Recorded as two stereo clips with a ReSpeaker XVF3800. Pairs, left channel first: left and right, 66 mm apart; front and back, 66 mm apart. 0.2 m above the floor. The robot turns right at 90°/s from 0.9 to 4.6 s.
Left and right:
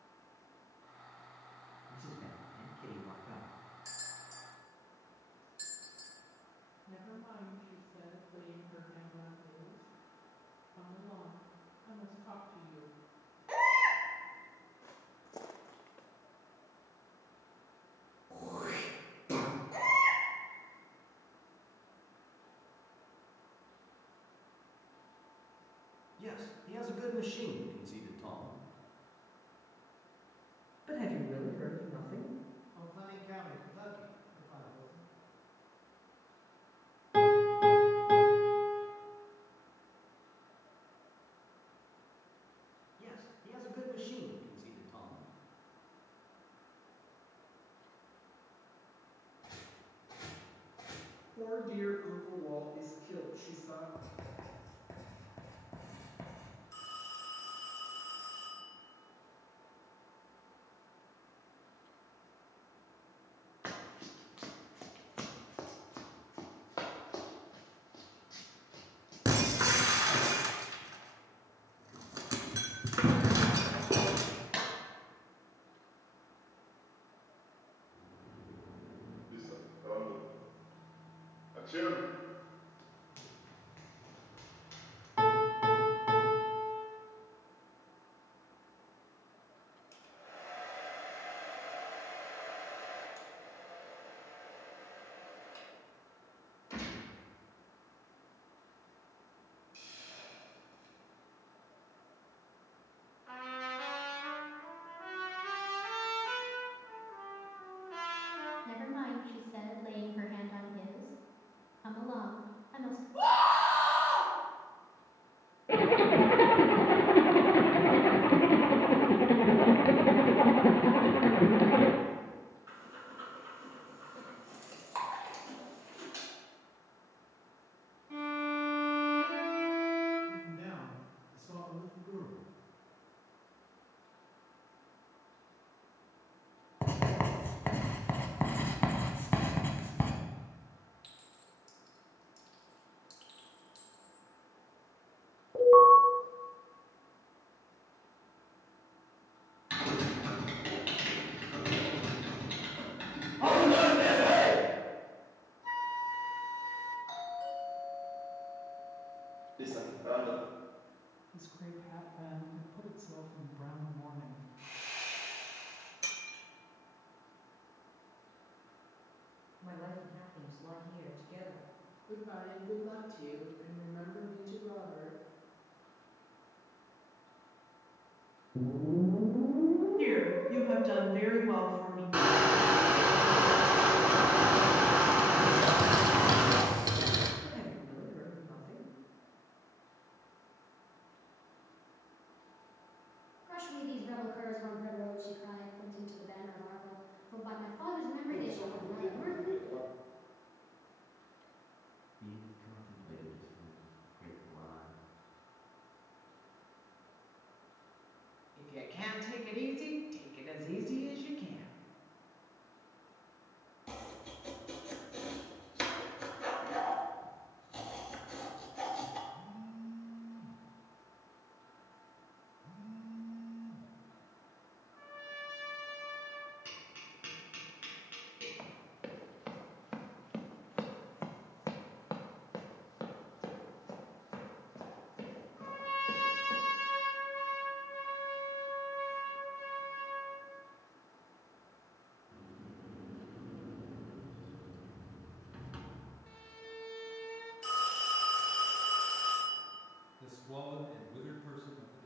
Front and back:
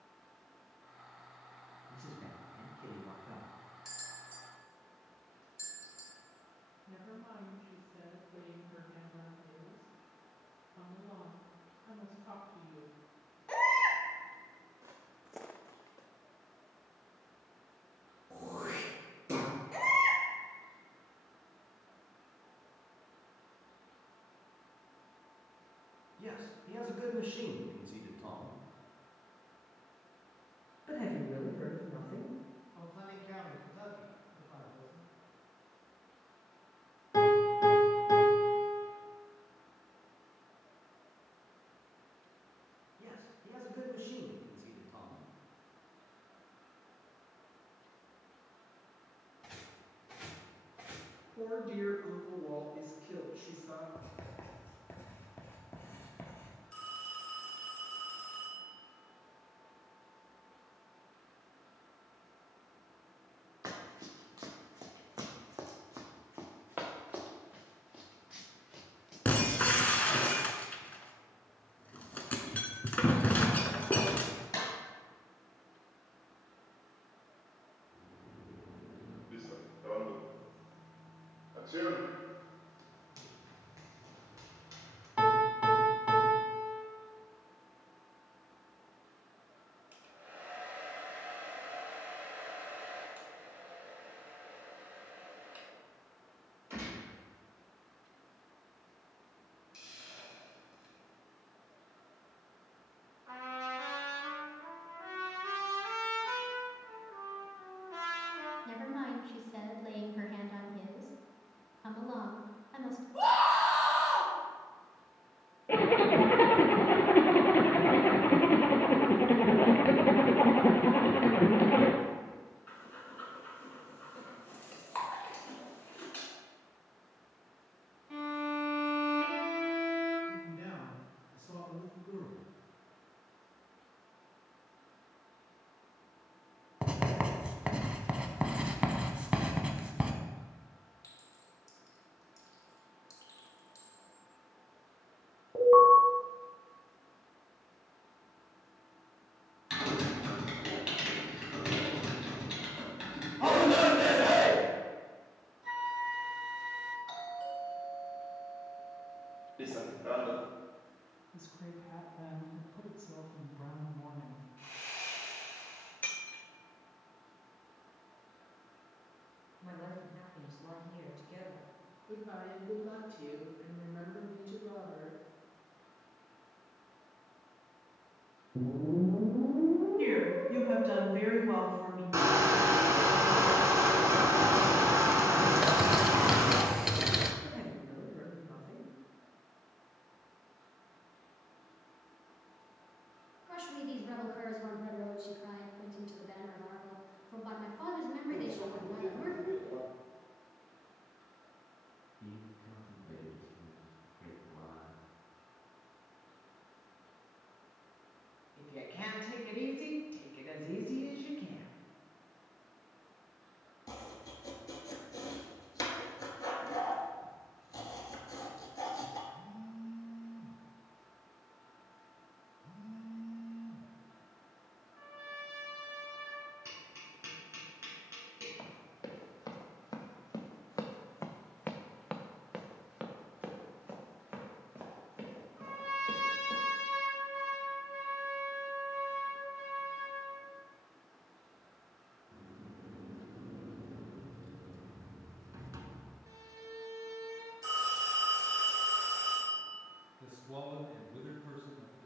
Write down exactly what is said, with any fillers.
This has been N K Waka. Never mind, she said, laying her hand on his. Come along. I must talk to you. Yes, he has a good machine, conceded Tom. But have you really heard of nothing? From Fleming County, Kentucky, replied Wilson. Yes, he has a good machine, conceded Tom. Poor dear Uncle Walt is killed, she thought. Listo, grabando. ¡Acción! Never mind, she said, laying her hand on his. Come along. I must... Looking down, I saw a little girl. Listo, grabando. His crepe hat band had put itself in brown mourning. My life and happiness lie here together. Goodbye and good luck to you, and remember me to Robert. Dear, you have done very well for me. But have you really heard of nothing? Crush me these rebel curs, one red rose, she cried, pointing to the banner of Arkle. For by my father's memory they shall have neither mirth. He contemplated this with great pride. If you can't take it easy, take it as easy as you can. The squalid and withered person of the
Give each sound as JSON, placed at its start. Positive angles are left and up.
{"t": 1.9, "sound": "a man speaking", "azimuth_deg": 65, "distance_m": 1.5}
{"t": 3.9, "sound": "a bell", "azimuth_deg": -100, "distance_m": 2.0}
{"t": 6.9, "sound": "a woman speaking", "azimuth_deg": 150, "distance_m": 2.5}
{"t": 13.5, "sound": "a baby crying", "azimuth_deg": -45, "distance_m": 1.0}
{"t": 14.8, "sound": "footsteps", "azimuth_deg": 140, "distance_m": 1.0}
{"t": 18.3, "sound": "throat clearing", "azimuth_deg": 140, "distance_m": 2.5}
{"t": 19.7, "sound": "a baby crying", "azimuth_deg": 95, "distance_m": 1.7}
{"t": 26.2, "sound": "a man speaking", "azimuth_deg": 180, "distance_m": 1.3}
{"t": 30.9, "sound": "a woman speaking", "azimuth_deg": -20, "distance_m": 1.2}
{"t": 32.8, "sound": "a man speaking", "azimuth_deg": -60, "distance_m": 1.9}
{"t": 37.1, "sound": "a piano", "azimuth_deg": -20, "distance_m": 1.0}
{"t": 43.0, "sound": "a man speaking", "azimuth_deg": 160, "distance_m": 1.3}
{"t": 49.4, "sound": "footsteps", "azimuth_deg": 85, "distance_m": 2.0}
{"t": 51.4, "sound": "a woman speaking", "azimuth_deg": 115, "distance_m": 2.5}
{"t": 54.0, "sound": "writing", "azimuth_deg": 50, "distance_m": 1.1}
{"t": 56.7, "sound": "a phone ringing", "azimuth_deg": 70, "distance_m": 1.5}
{"t": 63.6, "sound": "running footsteps", "azimuth_deg": -150, "distance_m": 1.4}
{"t": 69.2, "sound": "breaking glass", "azimuth_deg": -65, "distance_m": 0.6}
{"t": 74.5, "sound": "a clap", "azimuth_deg": -20, "distance_m": 2.5}
{"t": 77.9, "sound": "a sliding door", "azimuth_deg": 120, "distance_m": 3.0}
{"t": 79.3, "sound": "running footsteps", "azimuth_deg": -80, "distance_m": 0.9}
{"t": 85.2, "sound": "a piano", "azimuth_deg": -130, "distance_m": 0.8}
{"t": 89.9, "sound": "a hair dryer", "azimuth_deg": 120, "distance_m": 0.9}
{"t": 96.7, "sound": "a gunshot", "azimuth_deg": 130, "distance_m": 2.5}
{"t": 99.7, "sound": "a hiss", "azimuth_deg": -110, "distance_m": 1.4}
{"t": 103.3, "sound": "a trumpet", "azimuth_deg": 175, "distance_m": 1.8}
{"t": 108.7, "sound": "a woman speaking", "azimuth_deg": 85, "distance_m": 1.1}
{"t": 113.1, "sound": "a scream", "azimuth_deg": 85, "distance_m": 1.1}
{"t": 115.7, "sound": "a zipper", "azimuth_deg": 50, "distance_m": 0.6}
{"t": 122.7, "sound": "breathing", "azimuth_deg": -60, "distance_m": 1.7}
{"t": 128.1, "sound": "a violin", "azimuth_deg": -105, "distance_m": 1.6}
{"t": 130.3, "sound": "a man speaking", "azimuth_deg": -60, "distance_m": 1.9}
{"t": 136.8, "sound": "writing", "azimuth_deg": 120, "distance_m": 0.6}
{"t": 141.0, "sound": "a clink", "azimuth_deg": -15, "distance_m": 1.5}
{"t": 145.6, "sound": "an alarm", "azimuth_deg": -145, "distance_m": 1.3}
{"t": 149.7, "sound": "typing on a keyboard", "azimuth_deg": -125, "distance_m": 1.7}
{"t": 153.4, "sound": "a shout", "azimuth_deg": -110, "distance_m": 1.3}
{"t": 155.6, "sound": "a flute", "azimuth_deg": -105, "distance_m": 0.6}
{"t": 157.1, "sound": "a doorbell", "azimuth_deg": 85, "distance_m": 1.8}
{"t": 159.6, "sound": "running footsteps", "azimuth_deg": -110, "distance_m": 0.9}
{"t": 161.3, "sound": "a woman speaking", "azimuth_deg": 45, "distance_m": 1.0}
{"t": 164.6, "sound": "sawing", "azimuth_deg": -55, "distance_m": 2.0}
{"t": 166.0, "sound": "breaking glass", "azimuth_deg": -65, "distance_m": 0.9}
{"t": 169.6, "sound": "a woman speaking", "azimuth_deg": -95, "distance_m": 1.6}
{"t": 172.1, "sound": "a woman speaking", "azimuth_deg": 120, "distance_m": 2.0}
{"t": 178.6, "sound": "a whoosh", "azimuth_deg": 135, "distance_m": 1.8}
{"t": 180.0, "sound": "a woman speaking", "azimuth_deg": -160, "distance_m": 1.6}
{"t": 182.1, "sound": "crushing", "azimuth_deg": -155, "distance_m": 0.9}
{"t": 185.6, "sound": "a bird", "azimuth_deg": -100, "distance_m": 0.6}
{"t": 187.4, "sound": "a woman speaking", "azimuth_deg": 150, "distance_m": 1.5}
{"t": 193.5, "sound": "a woman speaking", "azimuth_deg": 100, "distance_m": 1.4}
{"t": 198.3, "sound": "a microwave", "azimuth_deg": 150, "distance_m": 1.4}
{"t": 202.2, "sound": "a man speaking", "azimuth_deg": 40, "distance_m": 1.8}
{"t": 208.6, "sound": "a woman speaking", "azimuth_deg": 10, "distance_m": 1.3}
{"t": 213.9, "sound": "chopping", "azimuth_deg": 10, "distance_m": 1.0}
{"t": 219.3, "sound": "a phone buzzing", "azimuth_deg": -95, "distance_m": 1.0}
{"t": 224.9, "sound": "a trumpet", "azimuth_deg": -115, "distance_m": 2.5}
{"t": 226.7, "sound": "tapping", "azimuth_deg": -145, "distance_m": 2.5}
{"t": 228.6, "sound": "running footsteps", "azimuth_deg": -20, "distance_m": 1.6}
{"t": 235.6, "sound": "a trumpet", "azimuth_deg": 120, "distance_m": 1.6}
{"t": 242.3, "sound": "a sliding door", "azimuth_deg": -160, "distance_m": 0.6}
{"t": 246.3, "sound": "a violin", "azimuth_deg": 160, "distance_m": 0.7}
{"t": 247.6, "sound": "a phone ringing", "azimuth_deg": 165, "distance_m": 2.0}
{"t": 250.2, "sound": "a man speaking", "azimuth_deg": -170, "distance_m": 1.0}